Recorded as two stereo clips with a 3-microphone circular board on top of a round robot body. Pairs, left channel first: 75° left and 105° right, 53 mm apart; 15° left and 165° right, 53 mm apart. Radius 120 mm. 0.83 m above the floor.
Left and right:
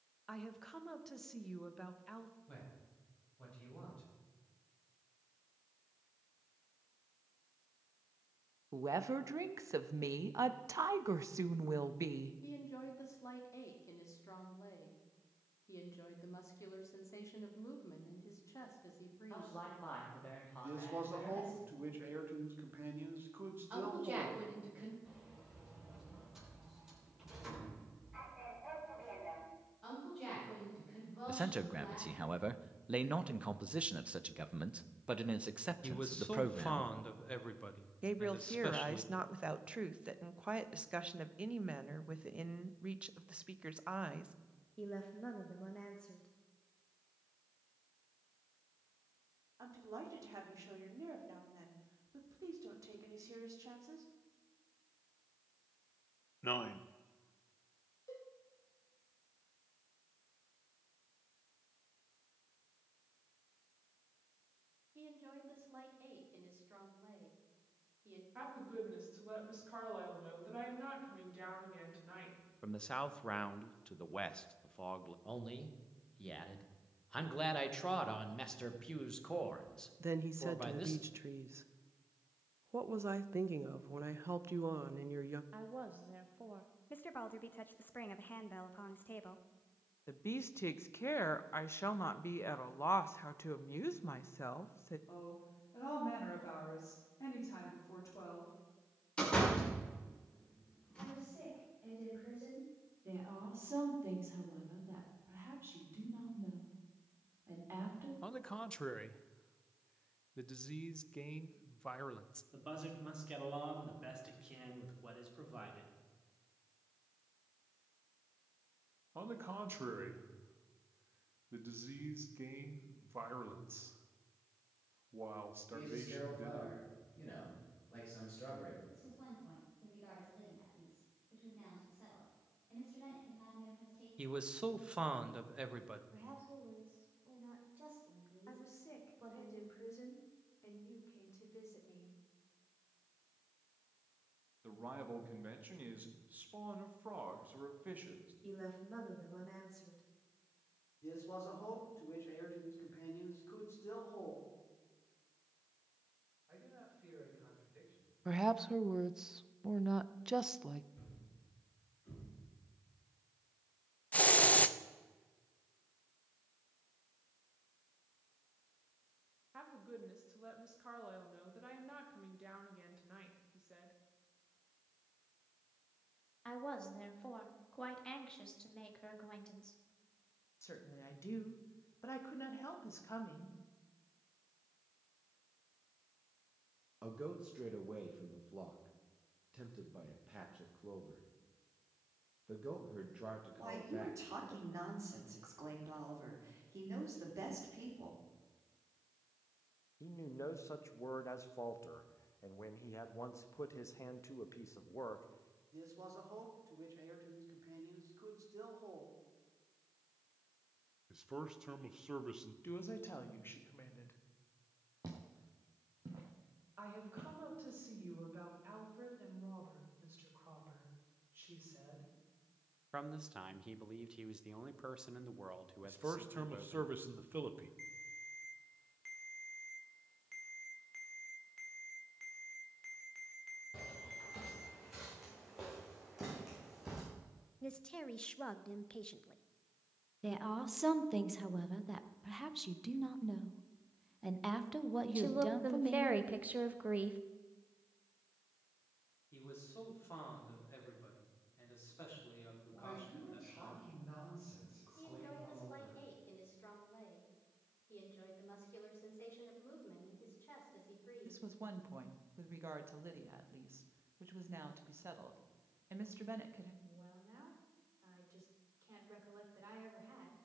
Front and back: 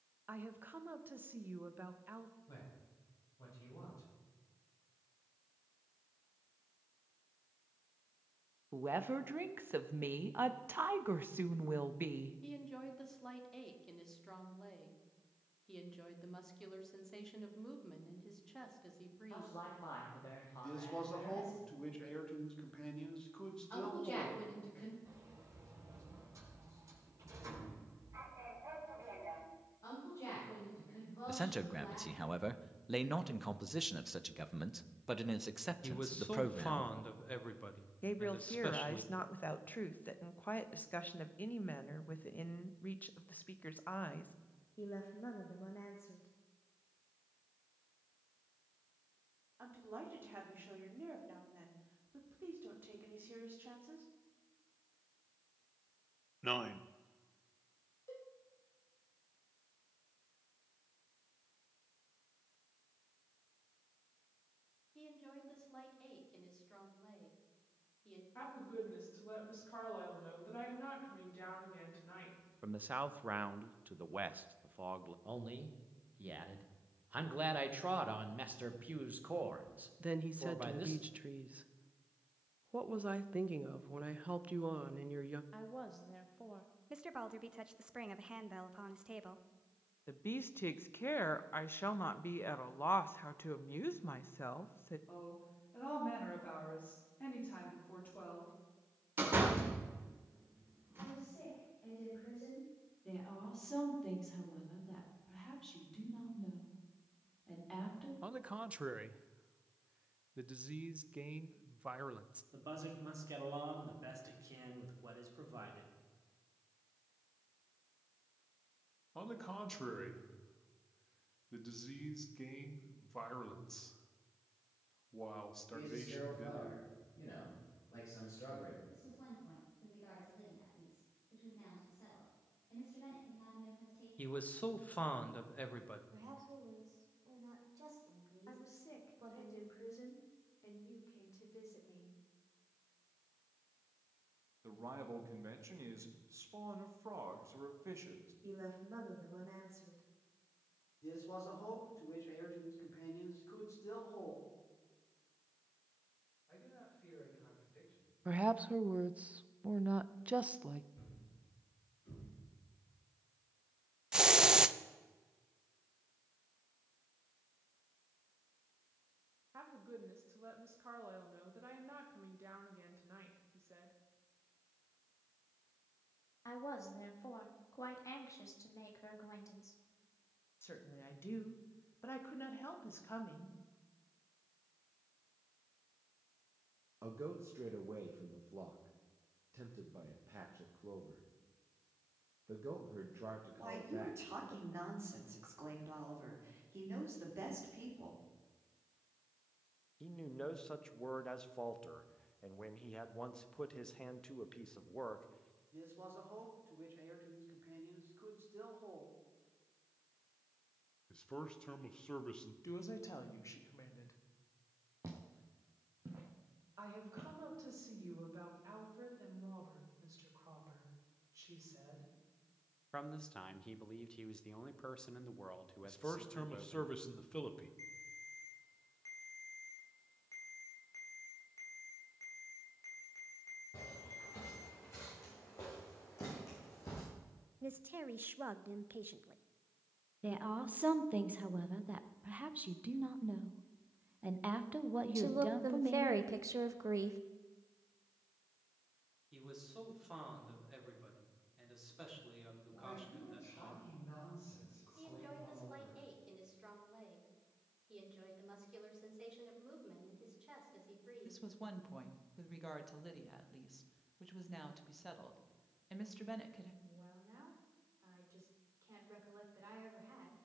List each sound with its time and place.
0.3 s a woman speaking: 155° left, 1.0 m
2.5 s a man speaking: 5° left, 4.5 m
8.7 s a woman speaking: 115° right, 0.7 m
12.4 s a woman speaking: 95° left, 1.7 m
19.3 s a man speaking: 15° left, 2 m
20.6 s a man speaking: 65° right, 2 m
23.7 s a woman speaking: 45° right, 4.5 m
25.1 s a sliding door: 170° left, 3.5 m
29.8 s a woman speaking: 15° right, 5 m
31.3 s a man speaking: 85° right, 0.7 m
35.8 s a man speaking: 40° left, 1.0 m
38.0 s a woman speaking: 40° right, 0.8 m
44.8 s a woman speaking: straight ahead, 1.3 m
49.6 s a woman speaking: 110° right, 2.5 m
56.4 s a man speaking: 95° left, 0.5 m
58.1 s a cowbell: 50° left, 1.9 m
65.0 s a woman speaking: 65° right, 3 m
68.3 s a woman speaking: 35° right, 6 m
72.6 s a man speaking: 140° left, 0.7 m
75.2 s a man speaking: 145° left, 1.2 m
80.0 s a woman speaking: 110° right, 0.7 m
85.5 s a woman speaking: 75° right, 1.0 m
86.9 s a woman speaking: 120° left, 0.9 m
90.1 s a woman speaking: 50° left, 0.7 m
95.1 s a woman speaking: 75° left, 2.5 m
99.2 s a door slam: 145° left, 2.5 m
101.0 s a woman speaking: 50° right, 5.5 m
103.0 s a woman speaking: 70° right, 3.5 m
108.2 s a man speaking: 140° left, 0.7 m
112.5 s a man speaking: straight behind, 2 m
119.2 s a man speaking: 70° right, 1.6 m
125.7 s a man speaking: straight ahead, 5 m
128.9 s a woman speaking: 20° right, 5 m
134.2 s a man speaking: 40° right, 1.2 m
136.1 s a woman speaking: 160° right, 3 m
138.5 s a woman speaking: 40° left, 2.5 m
144.6 s a man speaking: 160° right, 1.7 m
148.4 s a woman speaking: 160° left, 2.5 m
151.0 s a man speaking: 35° left, 2.5 m
156.5 s a man speaking: 45° right, 5 m
158.2 s a woman speaking: 170° right, 0.6 m
161.0 s a thud: 25° left, 4 m
164.1 s a hiss: 120° left, 0.6 m
169.5 s a woman speaking: straight behind, 1.4 m
176.4 s a woman speaking: straight ahead, 1.8 m
180.6 s a woman speaking: 50° left, 1.5 m
187.0 s a man speaking: 175° right, 1.2 m
193.6 s a woman speaking: 125° right, 3 m
200.0 s a man speaking: 90° left, 1.0 m
205.7 s a man speaking: 120° right, 2 m
211.1 s a man speaking: 40° right, 0.9 m
212.6 s a woman speaking: 30° left, 1.3 m
215.0 s footsteps: 125° right, 1.7 m; by 217.3 s 115° right, 2.5 m
216.8 s a woman speaking: 155° right, 4.5 m
222.9 s a man speaking: 45° right, 0.9 m
225.8 s a man speaking: 60° right, 0.9 m
227.8 s a ringtone: 15° right, 2 m
233.7 s footsteps: 20° right, 6 m; by 237.0 s 25° right, 4 m
237.6 s a woman speaking: 145° left, 0.6 m
240.2 s a woman speaking: 170° left, 0.9 m
245.2 s a woman speaking: 165° right, 0.8 m
249.3 s a man speaking: 110° left, 3 m
252.7 s a woman speaking: 15° right, 5.5 m
255.0 s a woman speaking: 120° left, 3.5 m
261.2 s a woman speaking: 75° right, 1.4 m
266.8 s a woman speaking: 135° right, 3.5 m